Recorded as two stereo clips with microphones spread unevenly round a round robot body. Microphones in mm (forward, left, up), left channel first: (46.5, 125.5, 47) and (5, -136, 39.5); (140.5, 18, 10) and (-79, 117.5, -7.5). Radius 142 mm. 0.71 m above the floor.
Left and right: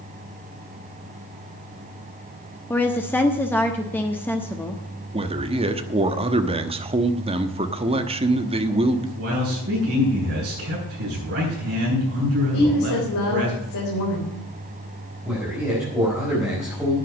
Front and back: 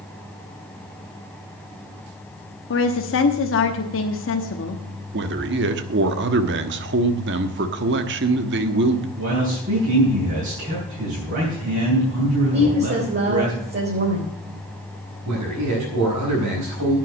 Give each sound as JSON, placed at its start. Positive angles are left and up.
{"t": 2.7, "sound": "a woman speaking", "azimuth_deg": 0, "distance_m": 1.2}
{"t": 5.1, "sound": "a man speaking", "azimuth_deg": -165, "distance_m": 1.0}
{"t": 9.2, "sound": "a man speaking", "azimuth_deg": -155, "distance_m": 6.0}
{"t": 12.5, "sound": "a woman speaking", "azimuth_deg": 115, "distance_m": 4.0}
{"t": 15.2, "sound": "a man speaking", "azimuth_deg": 180, "distance_m": 5.0}